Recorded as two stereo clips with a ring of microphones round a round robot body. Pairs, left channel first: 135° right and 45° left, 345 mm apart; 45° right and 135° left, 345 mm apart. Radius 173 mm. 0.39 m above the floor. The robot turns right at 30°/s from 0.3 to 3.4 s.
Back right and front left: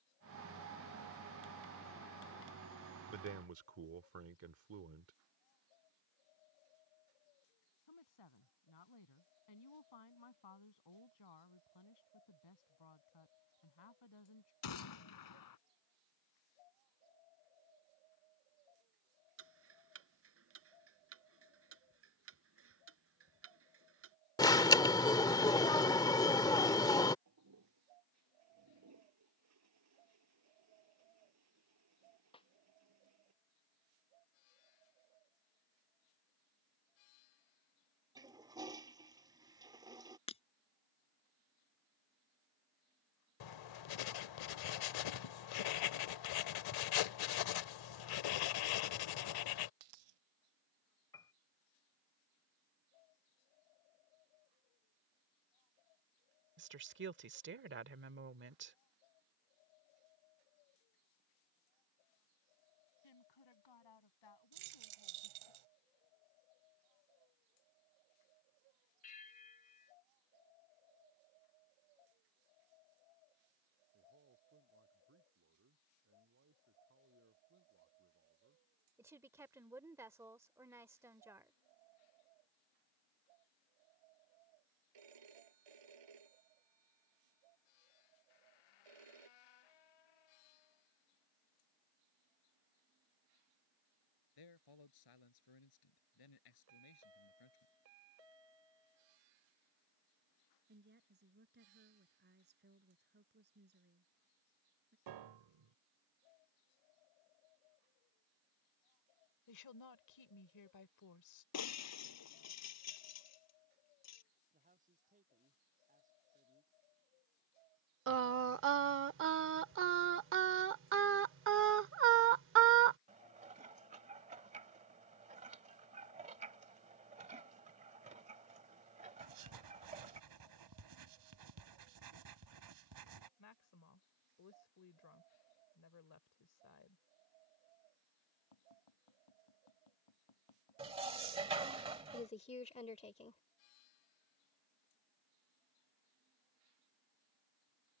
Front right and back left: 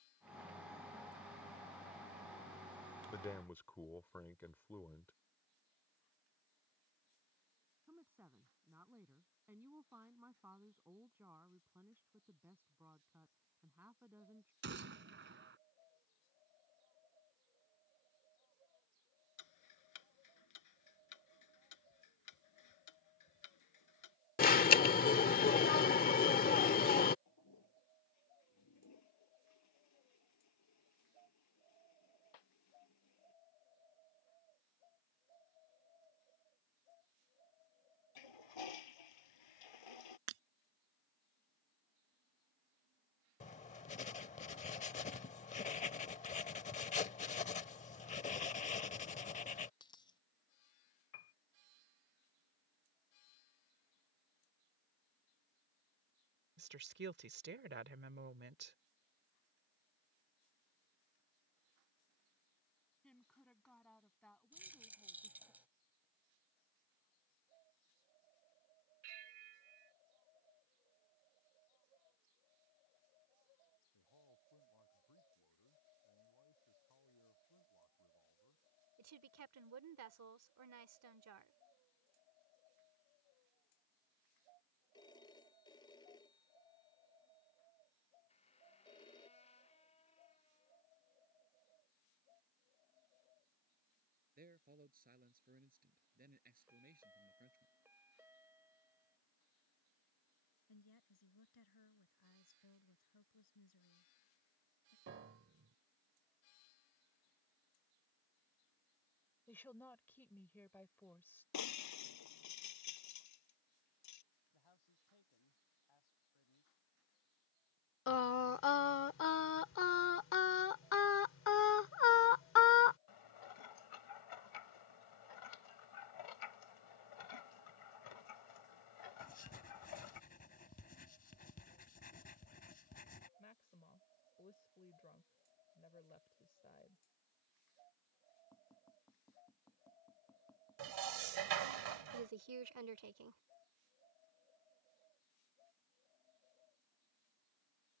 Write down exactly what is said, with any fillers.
The dam was cool, frank, and fluent. Come at seven, not later, and you will find my father's old jar replenished with the best broadcut and half a dozen... Mister Skeelty stared at him a moment. Jim could have got out of that window hole. A Hall flintlock breechloader and Weiss Collier flintlock revolver. It should be kept in wooden vessels or nice stone jars. There followed silence for an instant, then an exclamation from the Frenchman. And yet, as he looked at her with eyes filled with hopeless misery, they shall not keep me here by force. The house is taken, asked Freddie. Uh, uh, uh, uh, uh, uh, uh, uh, uh. Maximoff, blissfully drunk, never left his side. It is a huge undertaking.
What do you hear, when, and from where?
3.1 s a man speaking: 25° left; by 5.1 s 35° left
7.9 s a woman speaking: 140° right
14.6 s a gunshot: 165° right
19.4 s ticking: 10° right
24.4 s an alarm: 70° right
27.2 s a toilet flushing: straight ahead
32.3 s a snare drum: 60° right
38.1 s a toilet flushing: 35° right
40.3 s breaking glass: 150° left
43.4 s writing: 115° right
49.8 s a dropped coin: 35° left
51.1 s a piano: 55° right
56.6 s a woman speaking: 90° left
63.0 s a woman speaking: 130° right
64.5 s keys jangling: 50° left
69.0 s a bell: 155° left
73.9 s a man speaking: 10° right
79.0 s a woman speaking: 125° left
84.9 s a phone ringing: 35° left
88.3 s a squeak: 120° right
94.4 s a man speaking: 160° right
96.7 s a chime: 50° left
100.7 s a woman speaking: 15° right
105.1 s a piano: 75° left
109.5 s a woman speaking: 130° right
111.5 s breaking glass: 90° right
114.5 s a man speaking: 25° right
118.1 s singing: straight ahead
123.1 s dishes clattering: 25° right
129.2 s writing: 20° left
133.4 s a woman speaking: 105° right
138.5 s tapping: 125° right
140.8 s dishes clattering: 120° left
142.1 s a woman speaking: 160° left